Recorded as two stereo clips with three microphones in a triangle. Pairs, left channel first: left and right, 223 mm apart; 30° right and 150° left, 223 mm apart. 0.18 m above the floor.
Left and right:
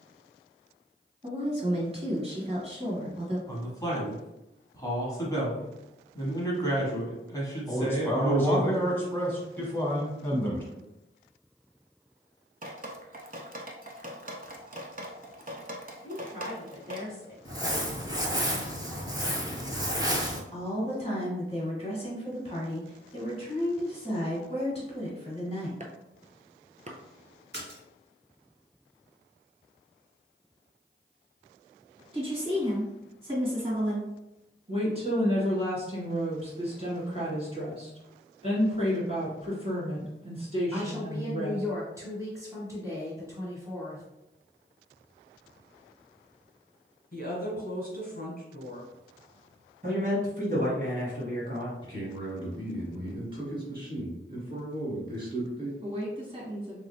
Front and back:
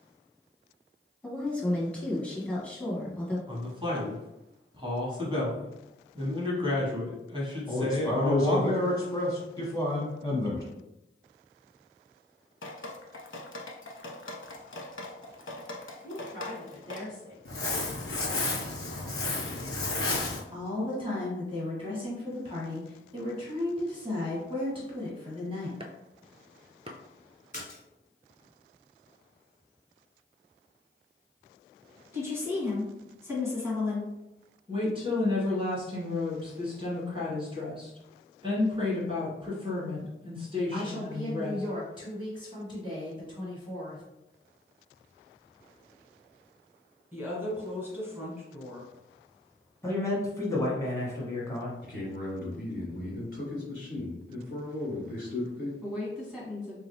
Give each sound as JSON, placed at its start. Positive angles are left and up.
{"t": 1.2, "sound": "a woman speaking", "azimuth_deg": -110, "distance_m": 1.1}
{"t": 3.5, "sound": "a man speaking", "azimuth_deg": 135, "distance_m": 1.1}
{"t": 7.7, "sound": "a man speaking", "azimuth_deg": 20, "distance_m": 1.1}
{"t": 12.6, "sound": "dripping", "azimuth_deg": -40, "distance_m": 0.7}
{"t": 16.0, "sound": "a woman speaking", "azimuth_deg": -155, "distance_m": 1.8}
{"t": 17.4, "sound": "crumpling", "azimuth_deg": -15, "distance_m": 0.8}
{"t": 20.5, "sound": "a woman speaking", "azimuth_deg": 115, "distance_m": 1.6}
{"t": 25.8, "sound": "chopping", "azimuth_deg": -145, "distance_m": 0.6}
{"t": 27.5, "sound": "a splash", "azimuth_deg": -75, "distance_m": 1.7}
{"t": 32.1, "sound": "a woman speaking", "azimuth_deg": -140, "distance_m": 1.8}
{"t": 34.7, "sound": "a woman speaking", "azimuth_deg": -145, "distance_m": 1.9}
{"t": 40.7, "sound": "a woman speaking", "azimuth_deg": -40, "distance_m": 1.4}
{"t": 47.1, "sound": "a woman speaking", "azimuth_deg": 75, "distance_m": 1.5}
{"t": 49.8, "sound": "a man speaking", "azimuth_deg": -100, "distance_m": 1.5}
{"t": 51.8, "sound": "a man speaking", "azimuth_deg": -35, "distance_m": 1.6}
{"t": 55.8, "sound": "a woman speaking", "azimuth_deg": -125, "distance_m": 1.8}